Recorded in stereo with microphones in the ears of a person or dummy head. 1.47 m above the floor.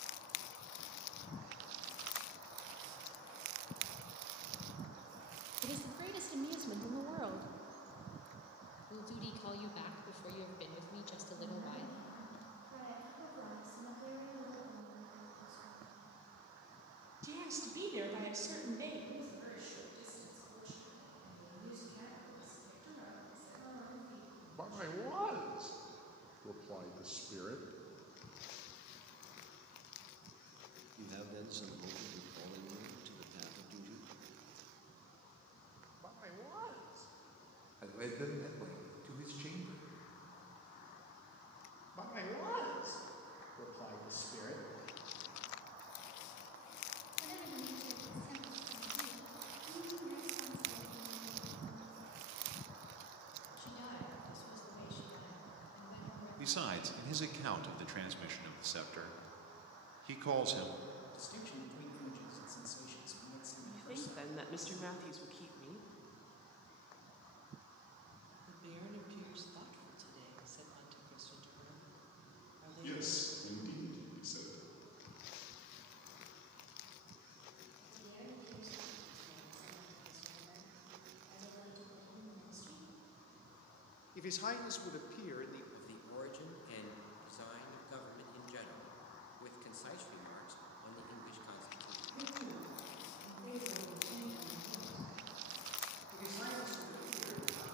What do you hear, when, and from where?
5.6 s a woman speaking: 25° right (ahead or behind), 0.6 m
8.9 s a woman speaking: 40° left (ahead or behind), 0.8 m
11.4 s a woman speaking: 85° right, 1.2 m
17.2 s a woman speaking: 20° right (ahead or behind), 1.5 m
19.1 s a woman speaking: 80° right, 2.0 m
24.6 s a man speaking: 5° right (ahead or behind), 0.5 m
31.0 s a man speaking: 45° right (ahead or behind), 0.8 m
36.0 s a man speaking: 15° right (ahead or behind), 0.7 m
37.8 s a man speaking: 5° right (ahead or behind), 1.1 m
42.0 s a man speaking: 15° left (ahead or behind), 1.5 m
47.2 s a woman speaking: 10° left (ahead or behind), 2 m
53.6 s a woman speaking: 65° left (ahead or behind), 1.7 m
56.4 s a man speaking: 70° right (ahead or behind), 0.7 m
61.1 s a man speaking: 60° left (ahead or behind), 1.6 m
63.6 s a woman speaking: 5° right (ahead or behind), 0.7 m
68.5 s a woman speaking: 35° right (ahead or behind), 1.4 m
72.8 s a man speaking: 50° left (ahead or behind), 2 m
77.9 s a woman speaking: 20° right (ahead or behind), 3 m
84.2 s a man speaking: 50° left (ahead or behind), 0.7 m
85.7 s a man speaking: 70° left (ahead or behind), 0.9 m
92.1 s a woman speaking: 60° right (ahead or behind), 3.5 m
96.1 s a man speaking: centre (ahead or behind), 2 m